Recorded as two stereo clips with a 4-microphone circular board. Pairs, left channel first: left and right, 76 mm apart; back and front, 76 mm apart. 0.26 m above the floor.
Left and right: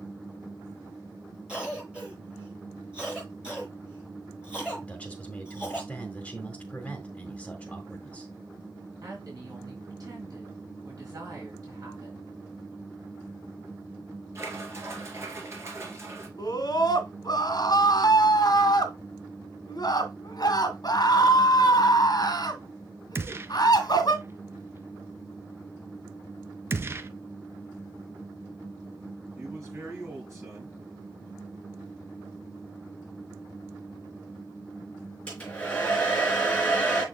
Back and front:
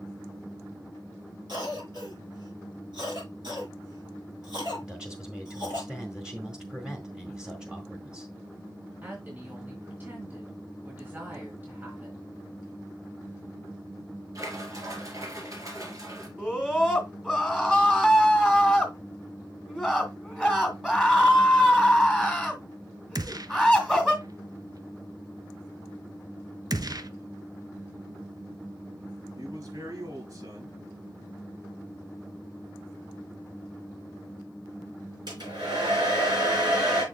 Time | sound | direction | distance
1.5 | a cough | 15° right | 5 m
4.8 | a man speaking | 55° left | 1.6 m
9.0 | a woman speaking | 55° right | 3 m
14.3 | a splash | 40° right | 2.5 m
16.4 | a scream | 85° left | 2 m
23.1 | a gunshot | 35° right | 0.5 m
29.4 | a man speaking | 35° right | 5 m
35.3 | a hair dryer | 15° left | 4.5 m